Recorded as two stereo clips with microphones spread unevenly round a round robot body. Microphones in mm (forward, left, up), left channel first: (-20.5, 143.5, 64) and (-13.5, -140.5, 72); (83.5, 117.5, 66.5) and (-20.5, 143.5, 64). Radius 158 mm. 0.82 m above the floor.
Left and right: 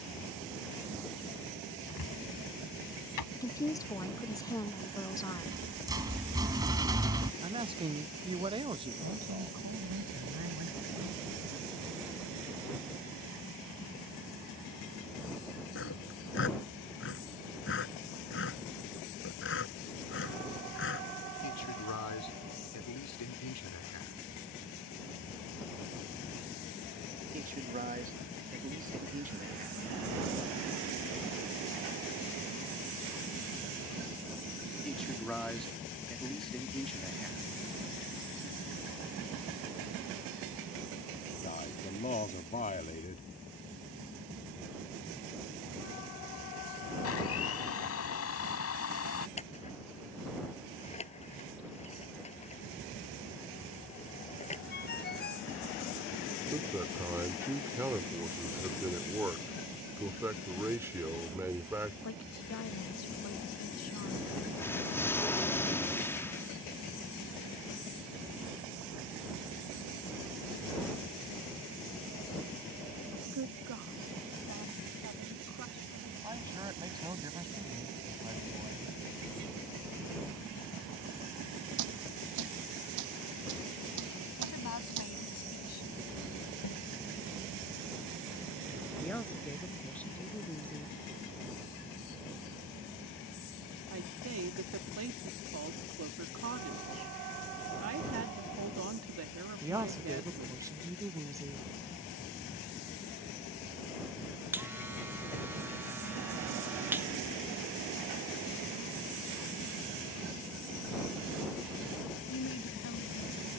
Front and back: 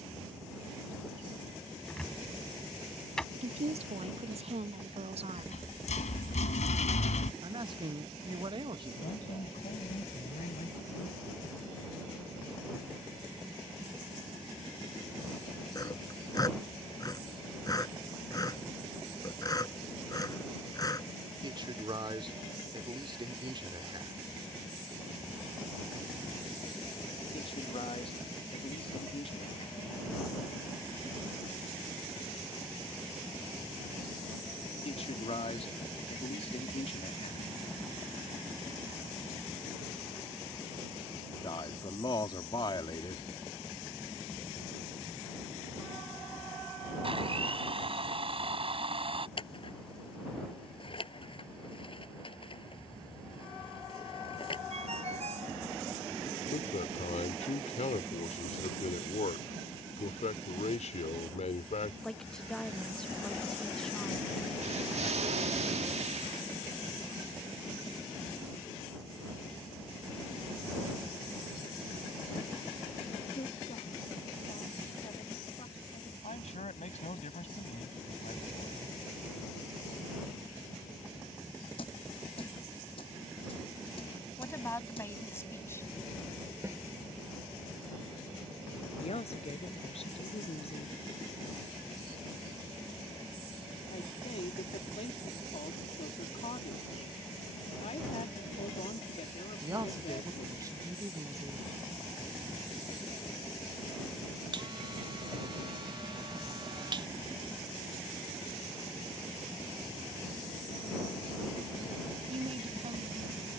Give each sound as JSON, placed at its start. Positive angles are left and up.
{"t": 1.9, "sound": "a cupboard door", "azimuth_deg": 70}
{"t": 3.4, "sound": "a woman speaking", "azimuth_deg": 170}
{"t": 5.4, "sound": "a rattle", "azimuth_deg": -10}
{"t": 7.4, "sound": "a man speaking", "azimuth_deg": -160}
{"t": 9.0, "sound": "a man speaking", "azimuth_deg": -45}
{"t": 15.8, "sound": "sawing", "azimuth_deg": 40}
{"t": 21.4, "sound": "a man speaking", "azimuth_deg": 120}
{"t": 27.3, "sound": "a man speaking", "azimuth_deg": -30}
{"t": 34.9, "sound": "a man speaking", "azimuth_deg": 5}
{"t": 41.4, "sound": "a man speaking", "azimuth_deg": 30}
{"t": 47.0, "sound": "a blender", "azimuth_deg": 135}
{"t": 49.4, "sound": "scissors", "azimuth_deg": 20}
{"t": 54.7, "sound": "a ringtone", "azimuth_deg": 150}
{"t": 56.5, "sound": "a man speaking", "azimuth_deg": -5}
{"t": 62.0, "sound": "a woman speaking", "azimuth_deg": 70}
{"t": 64.6, "sound": "an explosion", "azimuth_deg": 175}
{"t": 73.2, "sound": "a woman speaking", "azimuth_deg": -60}
{"t": 76.2, "sound": "a man speaking", "azimuth_deg": -10}
{"t": 81.8, "sound": "a dropped coin", "azimuth_deg": -75}
{"t": 84.4, "sound": "a woman speaking", "azimuth_deg": 50}
{"t": 86.6, "sound": "a snare drum", "azimuth_deg": 100}
{"t": 89.0, "sound": "a woman speaking", "azimuth_deg": 5}
{"t": 93.9, "sound": "a woman speaking", "azimuth_deg": -50}
{"t": 99.6, "sound": "a woman speaking", "azimuth_deg": -165}
{"t": 104.5, "sound": "a buzzer", "azimuth_deg": -170}
{"t": 112.3, "sound": "a woman speaking", "azimuth_deg": 135}